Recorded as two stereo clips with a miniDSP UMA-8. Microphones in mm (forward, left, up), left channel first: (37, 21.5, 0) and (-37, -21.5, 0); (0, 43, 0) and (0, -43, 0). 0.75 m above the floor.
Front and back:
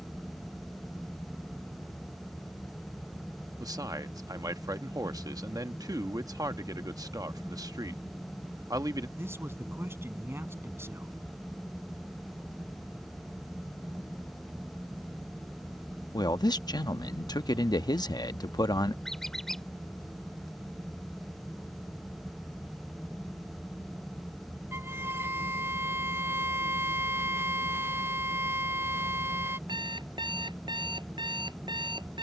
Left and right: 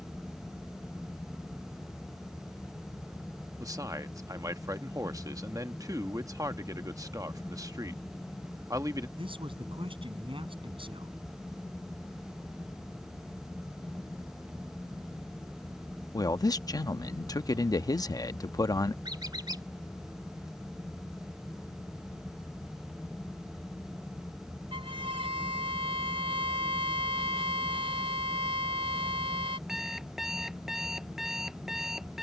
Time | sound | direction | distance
3.6 | a man speaking | 125° right | ?
9.2 | a man speaking | 90° right | ?
16.1 | a man speaking | 55° left | ?
19.1 | a squeak | 55° right | ?
24.7 | a violin | 90° right | ?
29.7 | an alarm clock | 175° right | ?